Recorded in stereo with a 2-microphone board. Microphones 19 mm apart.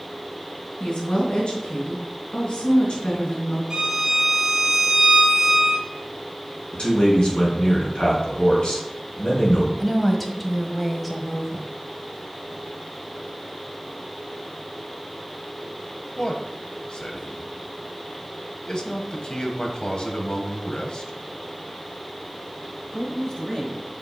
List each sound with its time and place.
0.8 s a woman speaking: 65° left (ahead or behind), 3.5 m
3.7 s a violin: 40° right (ahead or behind), 1.1 m
6.7 s a man speaking: 60° left (ahead or behind), 3 m
9.8 s a woman speaking: 5° left (ahead or behind), 1.4 m
16.2 s a man speaking: 50° left (ahead or behind), 1.3 m
22.9 s a woman speaking: 35° left (ahead or behind), 1.9 m